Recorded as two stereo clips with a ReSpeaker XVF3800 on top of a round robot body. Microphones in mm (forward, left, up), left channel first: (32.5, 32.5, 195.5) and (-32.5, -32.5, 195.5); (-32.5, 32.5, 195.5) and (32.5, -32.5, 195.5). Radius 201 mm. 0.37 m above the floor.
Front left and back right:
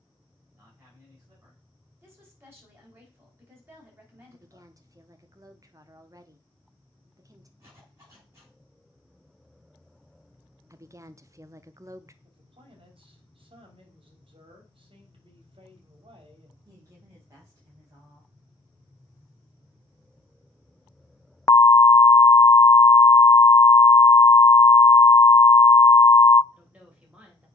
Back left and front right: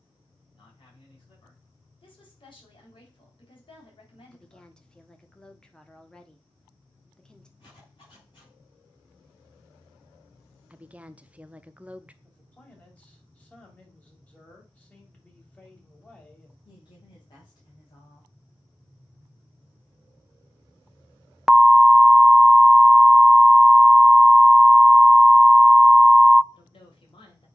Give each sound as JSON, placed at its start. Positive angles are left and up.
{"t": 0.5, "sound": "a man speaking", "azimuth_deg": 160, "distance_m": 5.0}
{"t": 2.0, "sound": "a woman speaking", "azimuth_deg": 160, "distance_m": 4.0}
{"t": 4.3, "sound": "a woman speaking", "azimuth_deg": -145, "distance_m": 1.6}
{"t": 7.6, "sound": "a zipper", "azimuth_deg": 170, "distance_m": 6.5}
{"t": 10.7, "sound": "a woman speaking", "azimuth_deg": -110, "distance_m": 0.8}
{"t": 12.2, "sound": "a man speaking", "azimuth_deg": -150, "distance_m": 2.5}
{"t": 16.6, "sound": "a woman speaking", "azimuth_deg": 170, "distance_m": 4.0}
{"t": 21.5, "sound": "an alarm", "azimuth_deg": 40, "distance_m": 0.5}
{"t": 26.5, "sound": "a woman speaking", "azimuth_deg": 150, "distance_m": 3.0}